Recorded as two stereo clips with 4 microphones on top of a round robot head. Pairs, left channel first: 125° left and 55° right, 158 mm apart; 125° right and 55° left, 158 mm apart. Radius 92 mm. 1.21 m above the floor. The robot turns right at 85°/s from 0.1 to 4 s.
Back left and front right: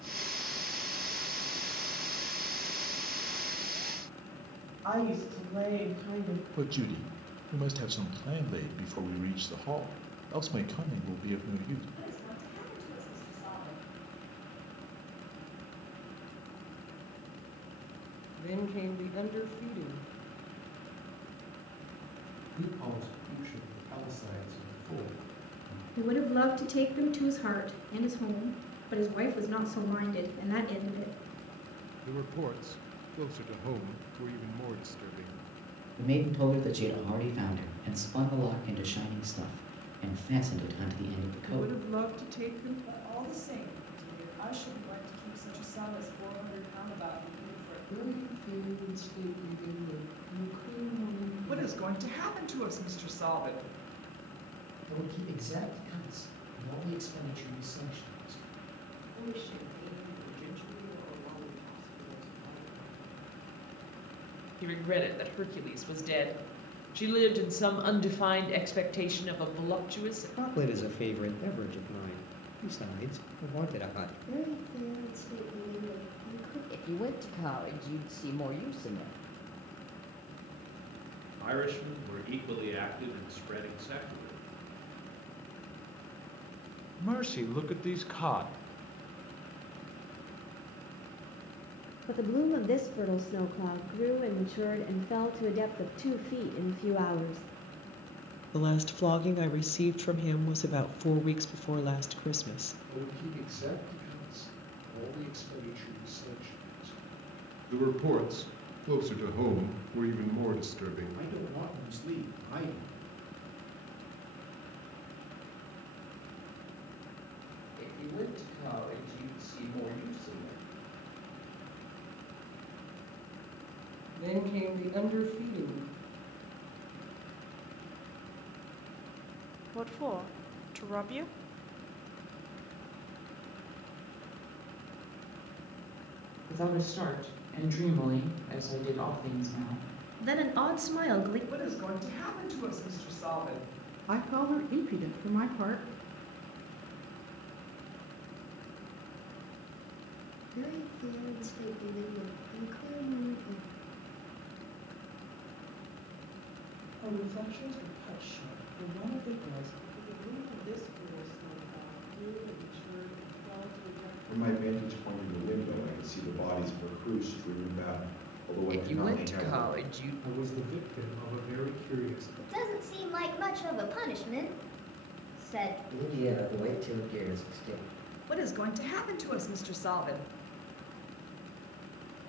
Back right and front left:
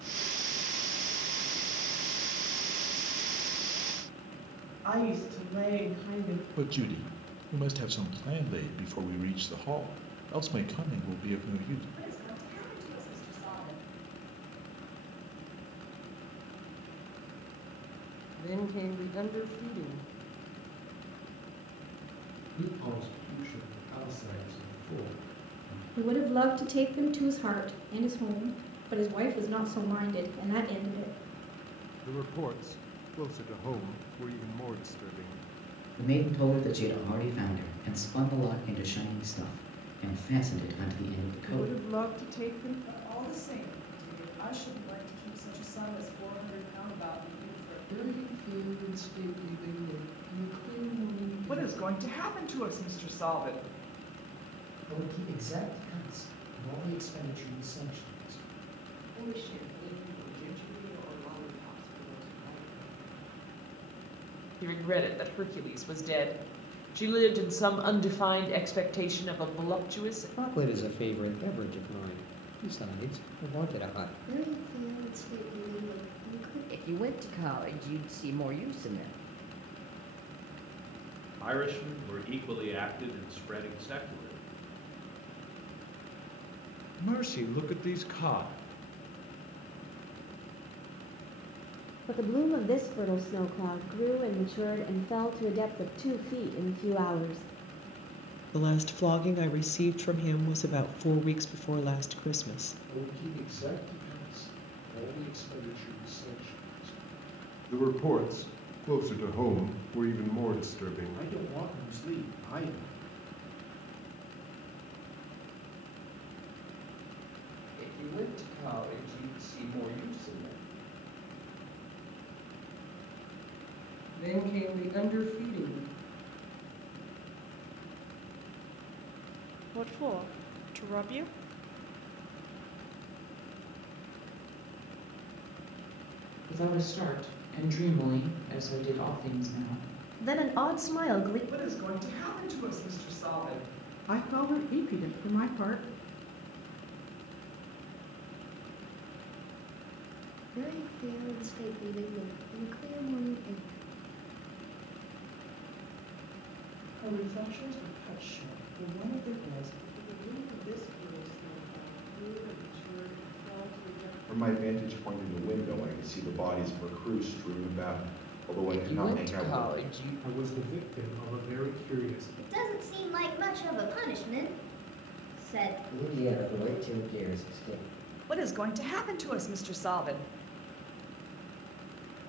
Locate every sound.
4.8 s a woman speaking: 15° left, 6 m
6.6 s a man speaking: 5° left, 0.9 m
11.9 s a woman speaking: 75° left, 4 m
18.4 s a woman speaking: 165° left, 0.9 m
22.5 s a man speaking: 125° right, 6 m
26.0 s a woman speaking: 110° left, 1.9 m
32.0 s a man speaking: 60° right, 0.7 m
36.0 s a man speaking: 100° right, 2 m
41.5 s a woman speaking: 55° right, 1.5 m
42.9 s a woman speaking: 95° right, 2.5 m
47.9 s a woman speaking: 75° left, 2.5 m
51.5 s a woman speaking: 50° right, 1.8 m
54.9 s a man speaking: 25° right, 5.5 m
59.1 s a woman speaking: 10° right, 4 m
64.6 s a woman speaking: 160° left, 1.2 m
70.4 s a man speaking: 175° left, 1.0 m
74.3 s a woman speaking: 50° left, 2.5 m
76.7 s a woman speaking: 65° left, 0.7 m
81.4 s a man speaking: 30° right, 1.6 m
87.0 s a man speaking: 150° right, 0.9 m
92.1 s a woman speaking: 170° left, 0.6 m
98.5 s a woman speaking: straight behind, 0.5 m
102.9 s a man speaking: 75° right, 5.5 m
107.7 s a man speaking: 55° right, 1.4 m
111.2 s a man speaking: 50° right, 2.5 m
117.8 s a woman speaking: 90° left, 3 m
124.2 s a woman speaking: 105° right, 2.0 m
129.7 s a woman speaking: 35° left, 0.7 m
136.5 s a woman speaking: 155° right, 3.5 m
140.2 s a woman speaking: 55° right, 1.2 m
141.5 s a woman speaking: 35° left, 6.5 m
144.1 s a woman speaking: 90° right, 0.7 m
150.6 s a woman speaking: 135° left, 1.5 m
157.0 s a woman speaking: 5° left, 3 m
160.0 s a woman speaking: 95° right, 2.5 m
164.3 s a man speaking: 150° left, 4.5 m
168.7 s a woman speaking: 65° right, 0.9 m
170.2 s a man speaking: 20° right, 3.5 m
172.4 s a woman speaking: 35° left, 1.9 m
175.9 s a man speaking: 65° right, 6 m
178.3 s a woman speaking: 140° left, 1.2 m